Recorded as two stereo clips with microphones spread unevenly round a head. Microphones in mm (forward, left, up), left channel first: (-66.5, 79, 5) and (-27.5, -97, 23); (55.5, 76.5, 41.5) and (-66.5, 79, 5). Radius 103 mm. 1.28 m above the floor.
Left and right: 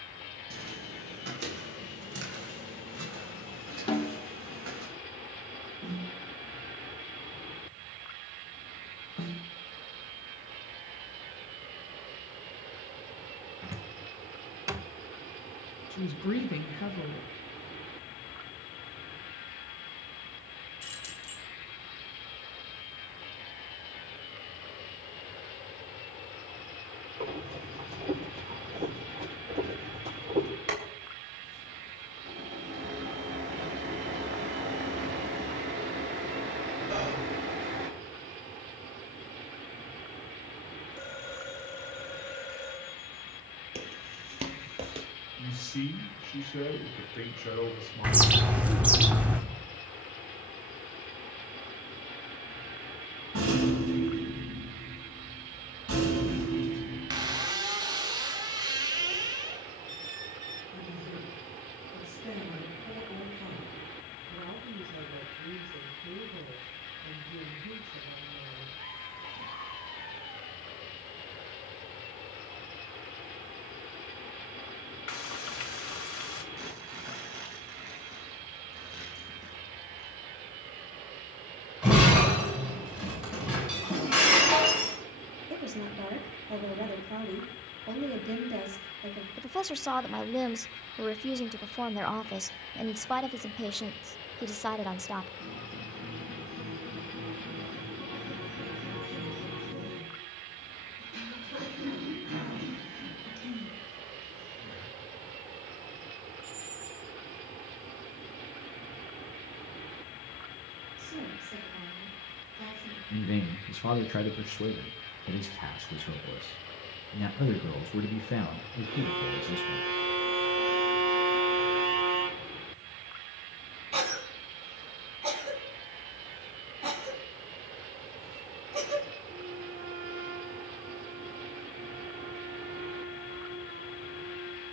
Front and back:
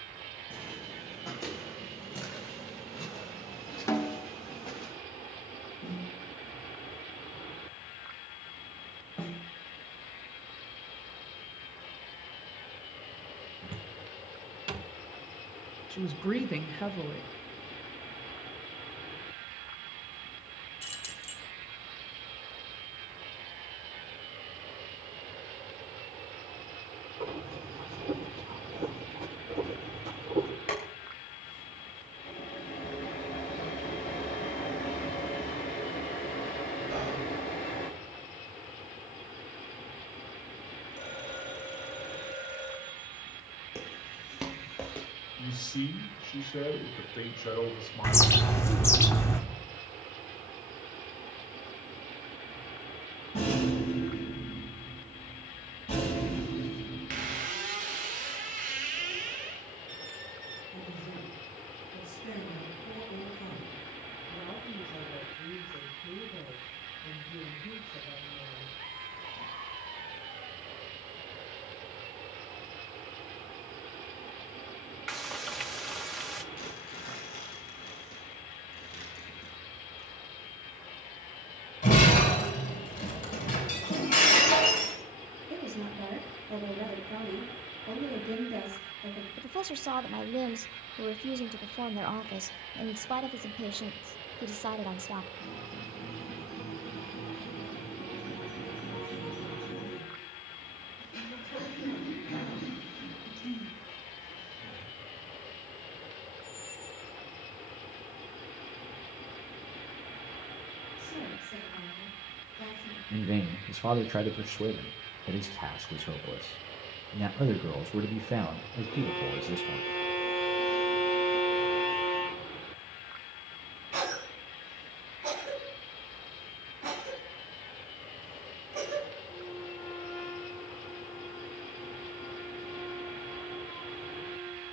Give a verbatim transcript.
She was breathing heavily. You see, she said, with the faint shadow of a smile. It was you. But spare my poor old father. Now these are the freezing tables and green heaps of unknown. It was not dark, although rather cloudy, only a dim dusk like a... The professor saw that my limbs were refusing to perform their office, and in spite of his impatience, he decided on stopping. Sir, said the doctor, glancing at... In vain, his father tried to persuade him that his task was hopeless, and that other girls were to be found as beautiful as this one.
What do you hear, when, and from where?
0.5 s footsteps: 90° right, 2.5 m; by 4.9 s 65° right, 5 m
3.9 s a snare drum: 35° left, 1.0 m
5.8 s a snare drum: 20° right, 9 m
9.2 s a snare drum: 70° left, 2 m
13.6 s a cupboard door: 150° right, 0.9 m
15.9 s a woman speaking: 90° left, 1.2 m
20.8 s keys jangling: 35° left, 3 m
27.2 s breathing: 130° right, 6.5 m
30.7 s boiling: 35° right, 3 m
36.9 s whispering: 125° right, 1.1 m
40.9 s a phone ringing: 25° left, 8.5 m
43.8 s footsteps: 95° right, 1.6 m; by 45.1 s 45° right, 1.5 m
45.4 s a man speaking: 55° left, 2.5 m
48.0 s a bird: 10° right, 1.0 m
53.3 s a rattle: 60° right, 6.5 m
57.1 s a squeak: 135° right, 1.2 m
60.7 s a man speaking: straight ahead, 8.5 m
64.3 s a woman speaking: 65° right, 6 m
68.8 s laughter: 10° right, 7.5 m
75.1 s frying: 90° left, 2.0 m
76.5 s crumpling: straight ahead, 10 m
81.8 s breaking glass: 10° left, 8 m
85.5 s a woman speaking: 130° right, 3 m
89.4 s a woman speaking: 170° right, 0.6 m
95.4 s a guitar: 30° right, 10 m
101.0 s throat clearing: 35° right, 8 m
106.4 s a squeak: 30° right, 5.5 m
111.0 s a woman speaking: 25° right, 4 m
113.1 s a man speaking: 115° left, 0.9 m
118.8 s a violin: 60° right, 2.5 m
123.9 s a cough: 130° right, 3.5 m
129.3 s a trumpet: 70° right, 4.5 m